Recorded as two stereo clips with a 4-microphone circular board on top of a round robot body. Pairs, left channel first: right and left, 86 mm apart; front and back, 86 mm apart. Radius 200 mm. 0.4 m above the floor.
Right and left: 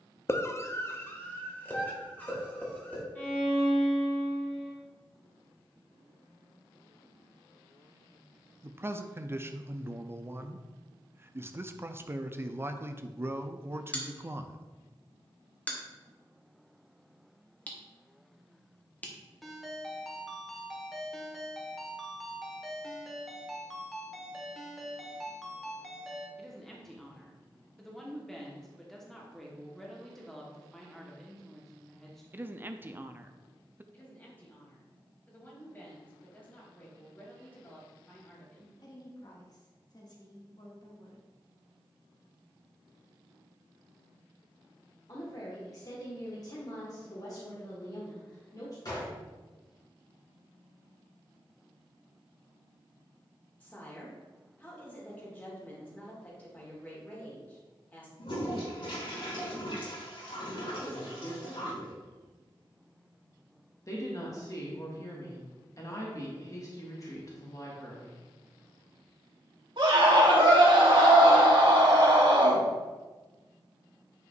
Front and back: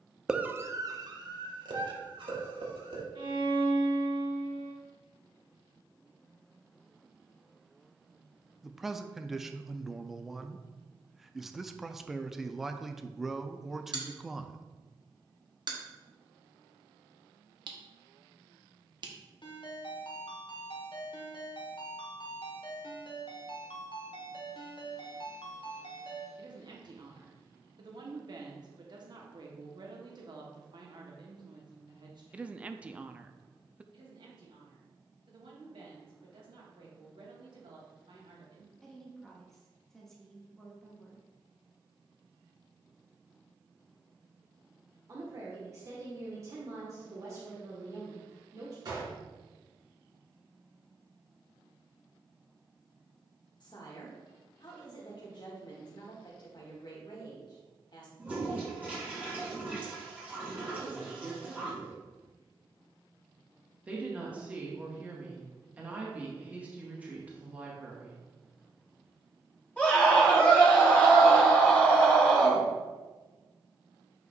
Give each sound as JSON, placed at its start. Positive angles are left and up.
{"t": 0.3, "sound": "a scream", "azimuth_deg": -105, "distance_m": 0.9}
{"t": 3.1, "sound": "a violin", "azimuth_deg": -160, "distance_m": 2.5}
{"t": 8.6, "sound": "a man speaking", "azimuth_deg": 95, "distance_m": 0.8}
{"t": 13.9, "sound": "a bell", "azimuth_deg": -160, "distance_m": 1.6}
{"t": 19.4, "sound": "a ringtone", "azimuth_deg": 0, "distance_m": 1.5}
{"t": 26.4, "sound": "a woman speaking", "azimuth_deg": -175, "distance_m": 1.4}
{"t": 32.3, "sound": "a woman speaking", "azimuth_deg": 120, "distance_m": 0.8}
{"t": 33.9, "sound": "a woman speaking", "azimuth_deg": -160, "distance_m": 3.0}
{"t": 38.8, "sound": "a woman speaking", "azimuth_deg": -85, "distance_m": 1.9}
{"t": 45.1, "sound": "a woman speaking", "azimuth_deg": -130, "distance_m": 1.6}
{"t": 48.9, "sound": "a gunshot", "azimuth_deg": -135, "distance_m": 3.0}
{"t": 53.6, "sound": "a woman speaking", "azimuth_deg": -20, "distance_m": 2.0}
{"t": 58.2, "sound": "a toilet flushing", "azimuth_deg": -105, "distance_m": 3.5}
{"t": 60.7, "sound": "a man speaking", "azimuth_deg": -110, "distance_m": 2.0}
{"t": 63.9, "sound": "a woman speaking", "azimuth_deg": -115, "distance_m": 1.7}
{"t": 69.8, "sound": "a scream", "azimuth_deg": 80, "distance_m": 3.0}